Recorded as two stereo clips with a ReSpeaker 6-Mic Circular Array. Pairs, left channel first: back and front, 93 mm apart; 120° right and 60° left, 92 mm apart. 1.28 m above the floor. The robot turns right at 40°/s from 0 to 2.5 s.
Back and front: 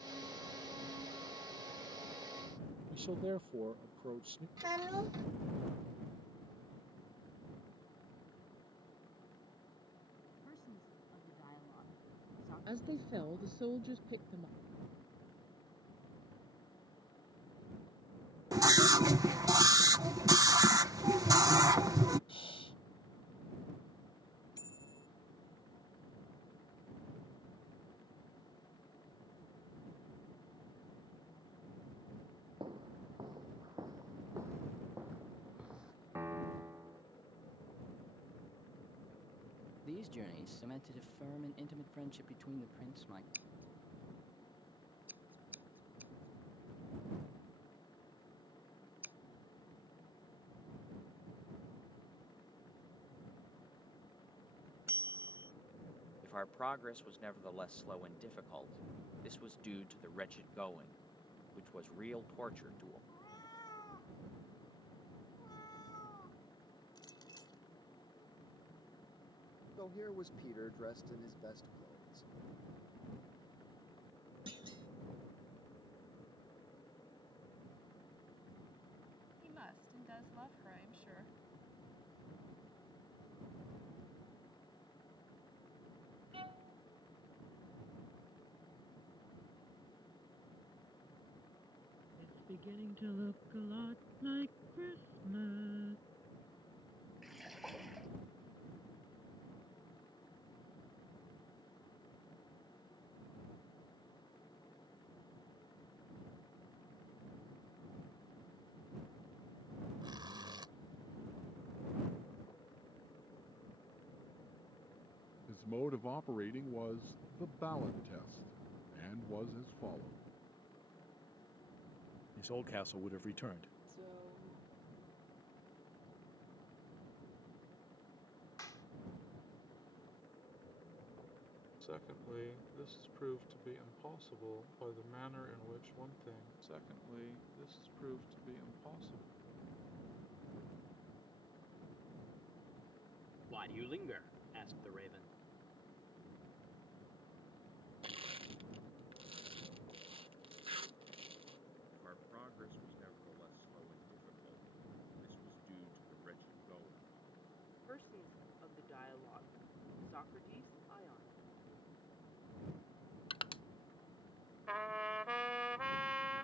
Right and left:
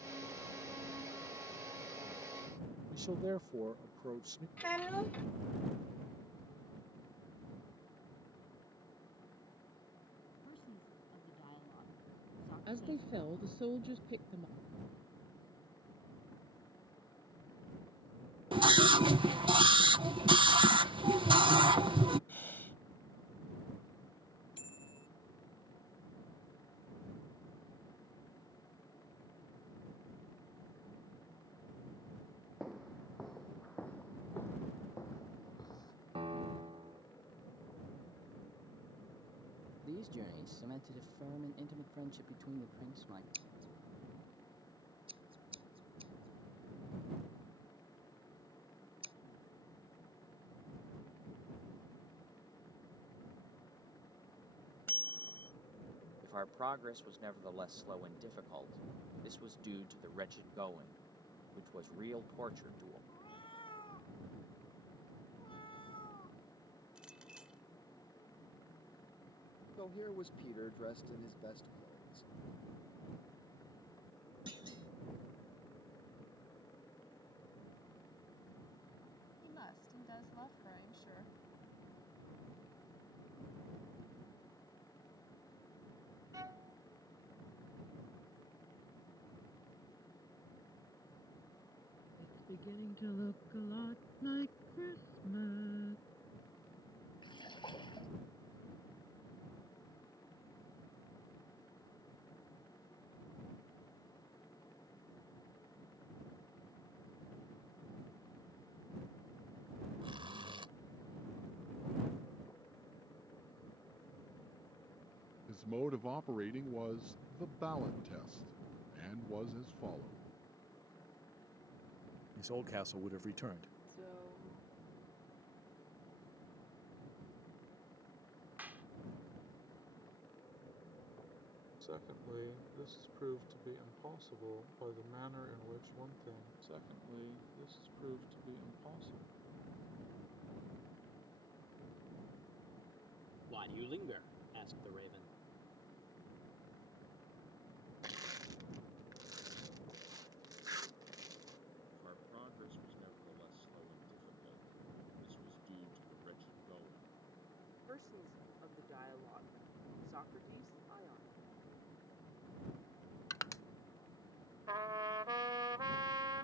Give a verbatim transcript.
We shall therefore approach... Hello? As they fell, the soldiers picked them up. These journeys cemented a firm and intimate friendship between the Prince Michael. If our progress was nevertheless slow and difficult, this was due to the wretched going, which was real torture to all. So here was Peter dressed in his best clothes. He must and does love her, I'm sure. It's beginning to look a lot like Christmas. His mode of operating was the ballot test, and was as follows. Miss Oldcastle would have returned. So... Secondly, this is proved to be impossible by the manner in which one thing... Secondly, this is proved to be impossible. Why do you linger? Asked the raven. Our progress was nevertheless slow and difficult. This was due to the wretched going. Verses of the dialogue. Socrates, Ion.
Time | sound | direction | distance
2.9 | a man speaking | 15° left | ?
4.6 | a child speaking | 45° right | ?
10.4 | a man speaking | 135° right | ?
12.7 | a woman speaking | 35° left | ?
18.5 | a scream | 45° left | ?
22.3 | breathing | 175° left | ?
24.6 | a bicycle bell | 135° right | ?
32.6 | footsteps | 25° right | ?
36.1 | a piano | 65° left | ?
39.8 | a man speaking | 90° left | ?
43.3 | scissors | 70° left | ?
54.9 | a bell | 60° right | ?
56.2 | a man speaking | 100° left | ?
63.1 | a cat meowing | 140° right | ?
67.0 | a clink | 140° left | ?
69.8 | a man speaking | 140° right | ?
74.5 | a clunk | 30° left | ?
79.4 | a woman speaking | 80° right | ?
86.3 | a violin | 10° left | ?
92.2 | singing | 65° right | ?
97.2 | a splash | 90° right | ?
110.0 | a zipper | 40° left | ?
115.5 | a man speaking | 125° left | ?
122.4 | a man speaking | 115° left | ?
123.9 | a woman speaking | 10° right | ?
128.6 | a clap | 130° left | ?
131.8 | a man speaking | 100° left | ?
136.6 | a man speaking | 80° left | ?
143.5 | a man speaking | 75° left | ?
148.0 | crushing | 15° left | ?
151.9 | a man speaking | 65° left | ?
157.9 | a man speaking | 110° left | ?
163.3 | crushing | 170° right | ?
164.7 | a trumpet | 75° left | ?